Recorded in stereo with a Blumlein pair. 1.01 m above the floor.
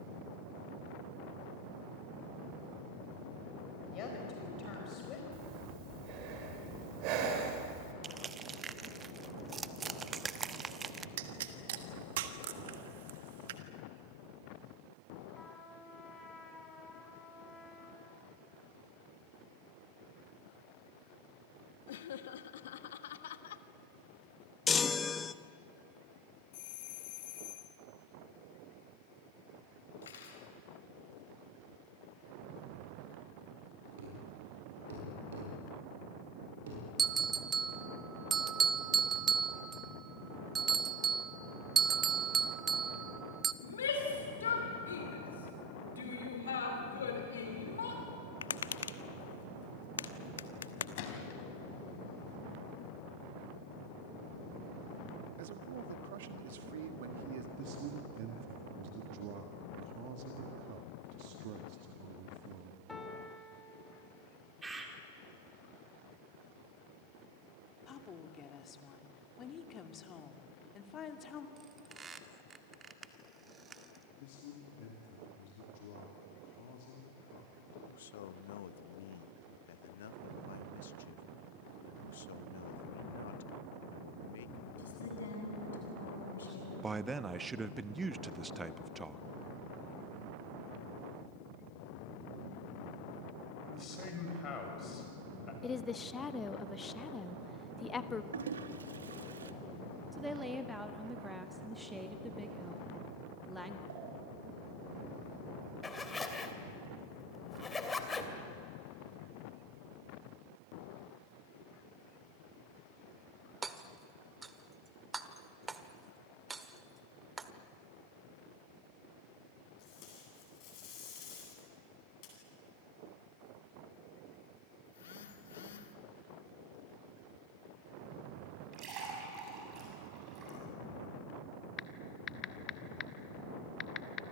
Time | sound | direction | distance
3.9 | a woman speaking | 35° left | 4.5 m
5.3 | breathing | 40° right | 3 m
8.0 | crushing | 20° right | 1.1 m
11.2 | a pop | 55° right | 1.5 m
15.3 | a trumpet | 10° left | 4.5 m
21.9 | laughter | 60° left | 1.3 m
24.7 | a chime | 15° left | 1.0 m
26.5 | a doorbell | 45° left | 2.5 m
30.0 | cutlery clinking | 65° left | 3.5 m
34.0 | a thud | 60° right | 9.5 m
37.0 | a bell | 20° right | 0.8 m
43.6 | a shout | 65° left | 2.5 m
48.4 | tapping | 65° left | 1.0 m
51.0 | a gunshot | 50° left | 3.5 m
55.4 | a man speaking | 55° right | 1.7 m
57.6 | a man speaking | 45° right | 1.7 m
62.9 | a piano | 5° left | 2.5 m
64.6 | a bird | 15° right | 3.5 m
67.9 | a woman speaking | 25° left | 2.5 m
71.6 | a squeak | 20° right | 1.8 m
74.2 | a man speaking | 50° left | 3 m
77.9 | a man speaking | 60° left | 0.8 m
84.8 | a woman speaking | 65° left | 8 m
86.8 | a man speaking | 15° right | 0.9 m
93.6 | a man speaking | 30° left | 6.5 m
95.6 | a woman speaking | 15° left | 1.2 m
98.3 | a toilet flushing | 70° right | 1.1 m
100.1 | a woman speaking | 5° right | 1.7 m
103.9 | a pop | 55° right | 6.5 m
105.8 | a zipper | 10° left | 2.5 m
113.6 | hammering | 15° right | 1.3 m
119.8 | tape being pulled | 40° left | 10 m
124.9 | a phone buzzing | 60° left | 1.7 m
128.7 | a splash | 35° right | 8 m
131.8 | typing on a keyboard | 25° left | 1.2 m